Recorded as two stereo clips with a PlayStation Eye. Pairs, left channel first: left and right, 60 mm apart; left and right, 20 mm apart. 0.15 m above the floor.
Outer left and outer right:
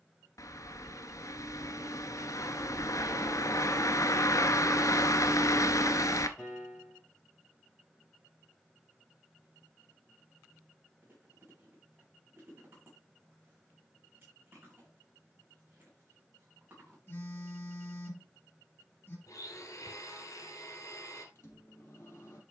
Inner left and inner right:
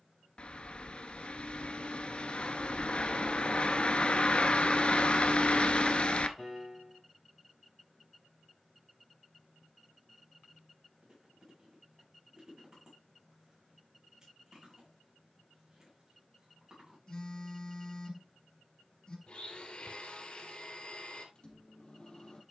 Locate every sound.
0.4 s a bird: 60° left (ahead or behind), 0.7 m
6.4 s a piano: 5° left (ahead or behind), 3 m
11.0 s chewing: 40° right (ahead or behind), 5.5 m
17.1 s a phone buzzing: 35° left (ahead or behind), 2.5 m
19.3 s a blender: 55° left (ahead or behind), 1.6 m
21.4 s a microwave: 40° left (ahead or behind), 2.5 m